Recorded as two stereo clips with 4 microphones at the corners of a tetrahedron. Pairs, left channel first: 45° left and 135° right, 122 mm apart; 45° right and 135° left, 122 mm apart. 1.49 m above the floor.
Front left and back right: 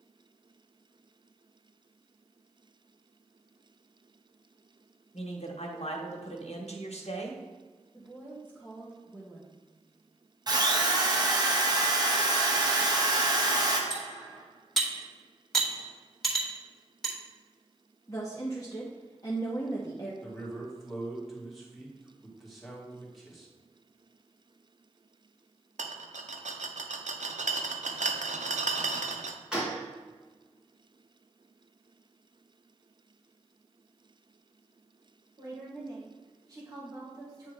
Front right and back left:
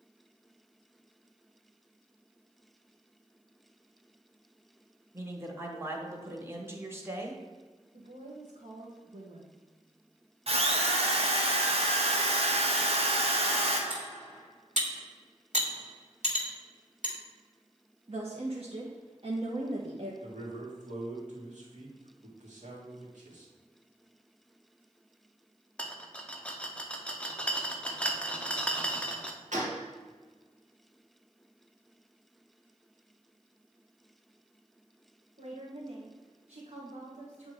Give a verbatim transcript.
Meaning that I'm liable to put an end to your stay? The boy is called Willow. Thus interested, and knowing that the egg... The river flowed to his feet with the sound of a kiss. Later in the day, she called Baldos to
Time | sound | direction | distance
5.1 | a man speaking | 65° left | 1.2 m
7.9 | a woman speaking | 145° left | 1.2 m
10.5 | a drill | 170° left | 1.0 m
13.9 | cutlery clinking | 130° left | 2.0 m
18.1 | a woman speaking | 105° left | 0.8 m
20.2 | a man speaking | 135° left | 1.9 m
25.8 | a rattle | 125° right | 0.6 m
29.5 | a gunshot | 140° left | 1.6 m
35.4 | a woman speaking | 170° left | 1.4 m